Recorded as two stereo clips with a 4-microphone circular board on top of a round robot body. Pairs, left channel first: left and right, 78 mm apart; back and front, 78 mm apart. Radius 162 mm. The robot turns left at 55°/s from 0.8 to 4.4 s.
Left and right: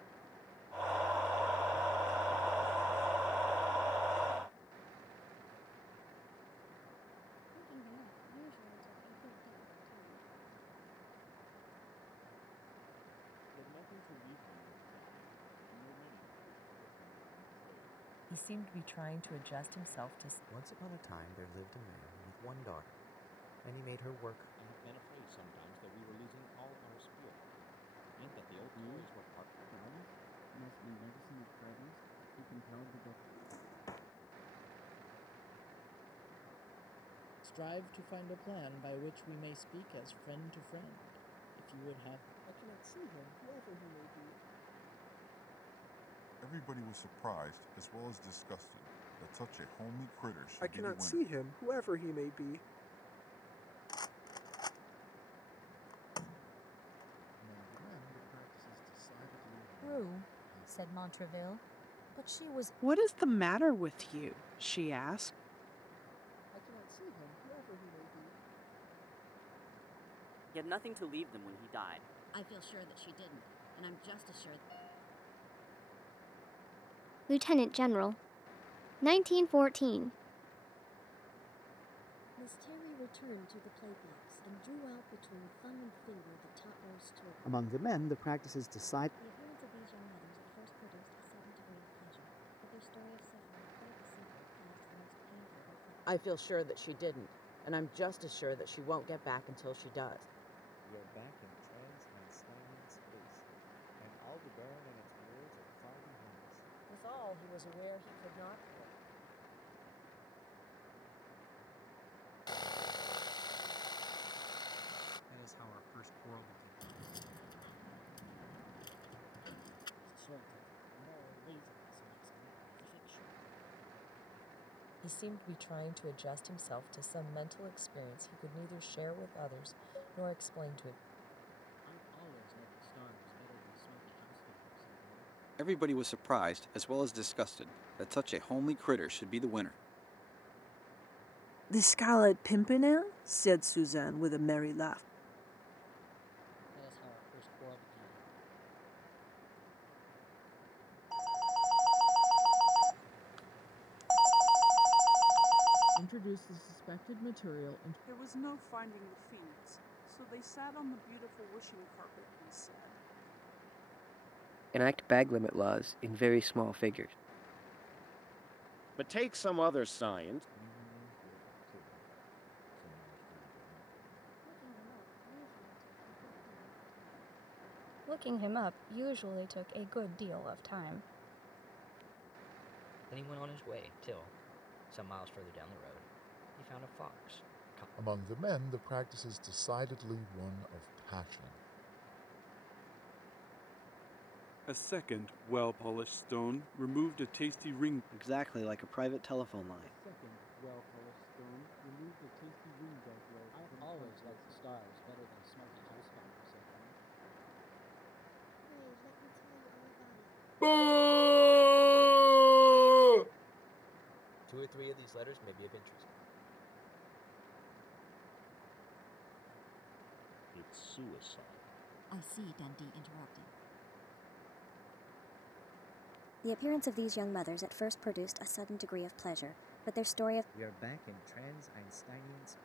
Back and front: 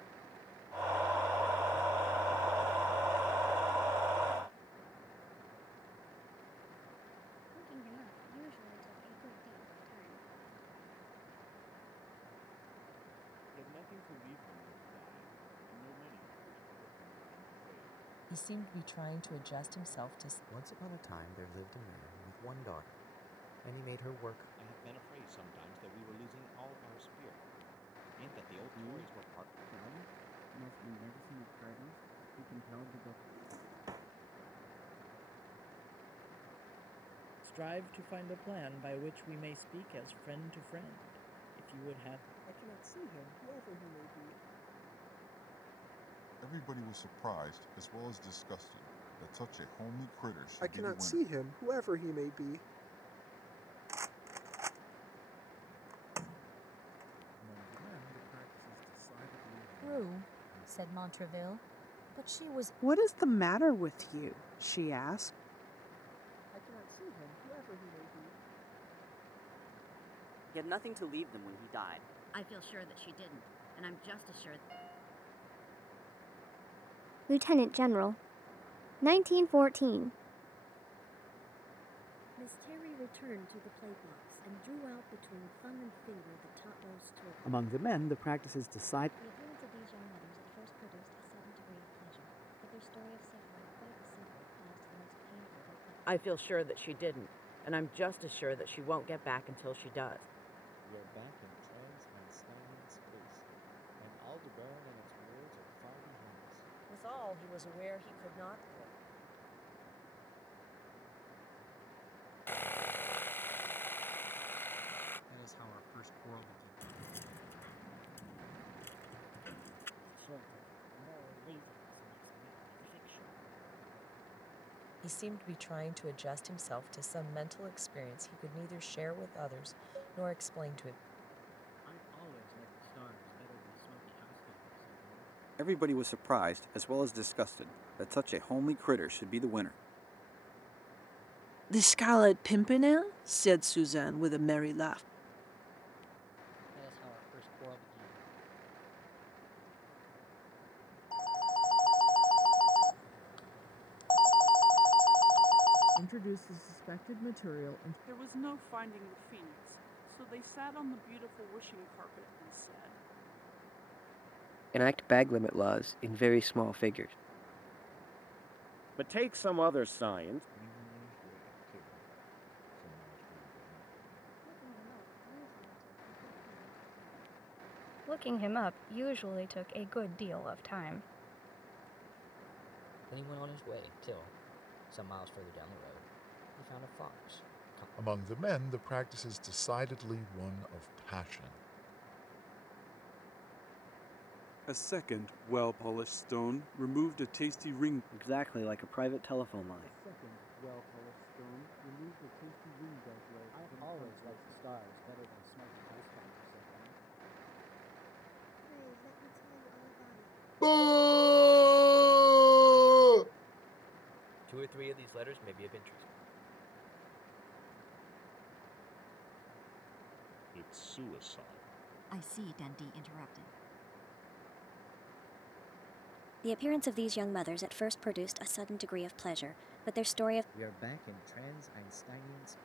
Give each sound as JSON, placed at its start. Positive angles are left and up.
{"t": 7.5, "sound": "a woman speaking", "azimuth_deg": 100}
{"t": 13.6, "sound": "a man speaking", "azimuth_deg": 70}
{"t": 18.3, "sound": "a woman speaking", "azimuth_deg": 160}
{"t": 20.5, "sound": "a man speaking", "azimuth_deg": 135}
{"t": 24.6, "sound": "a man speaking", "azimuth_deg": 80}
{"t": 28.5, "sound": "a man speaking", "azimuth_deg": 60}
{"t": 33.3, "sound": "a drawer", "azimuth_deg": 40}
{"t": 37.4, "sound": "a man speaking", "azimuth_deg": 70}
{"t": 42.5, "sound": "a man speaking", "azimuth_deg": 120}
{"t": 46.4, "sound": "a man speaking", "azimuth_deg": 145}
{"t": 50.6, "sound": "a man speaking", "azimuth_deg": 40}
{"t": 53.9, "sound": "a rattle", "azimuth_deg": 55}
{"t": 57.4, "sound": "a man speaking", "azimuth_deg": 60}
{"t": 59.8, "sound": "a woman speaking", "azimuth_deg": 45}
{"t": 62.8, "sound": "a woman speaking", "azimuth_deg": 170}
{"t": 66.5, "sound": "a man speaking", "azimuth_deg": 105}
{"t": 70.5, "sound": "a man speaking", "azimuth_deg": -40}
{"t": 72.3, "sound": "a woman speaking", "azimuth_deg": 105}
{"t": 74.7, "sound": "a piano", "azimuth_deg": 75}
{"t": 77.3, "sound": "a woman speaking", "azimuth_deg": 10}
{"t": 82.4, "sound": "a woman speaking", "azimuth_deg": 70}
{"t": 87.5, "sound": "a man speaking", "azimuth_deg": 125}
{"t": 89.2, "sound": "a woman speaking", "azimuth_deg": 100}
{"t": 96.1, "sound": "a woman speaking", "azimuth_deg": 115}
{"t": 100.9, "sound": "a man speaking", "azimuth_deg": 35}
{"t": 106.9, "sound": "a woman speaking", "azimuth_deg": 95}
{"t": 112.5, "sound": "sawing", "azimuth_deg": 115}
{"t": 115.3, "sound": "a man speaking", "azimuth_deg": 140}
{"t": 116.8, "sound": "keys jangling", "azimuth_deg": 120}
{"t": 120.0, "sound": "a man speaking", "azimuth_deg": 70}
{"t": 125.0, "sound": "a woman speaking", "azimuth_deg": 90}
{"t": 129.9, "sound": "a cowbell", "azimuth_deg": 45}
{"t": 131.8, "sound": "a man speaking", "azimuth_deg": 110}
{"t": 135.6, "sound": "a man speaking", "azimuth_deg": -10}
{"t": 141.7, "sound": "a woman speaking", "azimuth_deg": 85}
{"t": 146.8, "sound": "a man speaking", "azimuth_deg": 75}
{"t": 151.1, "sound": "a phone ringing", "azimuth_deg": -175}
{"t": 155.9, "sound": "a woman speaking", "azimuth_deg": 125}
{"t": 158.1, "sound": "a woman speaking", "azimuth_deg": 55}
{"t": 164.7, "sound": "a man speaking", "azimuth_deg": -135}
{"t": 169.0, "sound": "a man speaking", "azimuth_deg": 0}
{"t": 170.6, "sound": "a man speaking", "azimuth_deg": 100}
{"t": 174.4, "sound": "a woman speaking", "azimuth_deg": 130}
{"t": 178.1, "sound": "a woman speaking", "azimuth_deg": -110}
{"t": 183.1, "sound": "a man speaking", "azimuth_deg": 165}
{"t": 188.0, "sound": "a man speaking", "azimuth_deg": -95}
{"t": 194.7, "sound": "a man speaking", "azimuth_deg": 145}
{"t": 198.1, "sound": "a man speaking", "azimuth_deg": 165}
{"t": 199.8, "sound": "a man speaking", "azimuth_deg": 125}
{"t": 203.5, "sound": "a man speaking", "azimuth_deg": 55}
{"t": 208.7, "sound": "a woman speaking", "azimuth_deg": 125}
{"t": 210.6, "sound": "a scream", "azimuth_deg": 155}
{"t": 214.5, "sound": "a man speaking", "azimuth_deg": 65}
{"t": 220.5, "sound": "a man speaking", "azimuth_deg": 85}
{"t": 222.1, "sound": "a woman speaking", "azimuth_deg": 100}
{"t": 226.4, "sound": "a woman speaking", "azimuth_deg": 95}
{"t": 230.5, "sound": "a man speaking", "azimuth_deg": 140}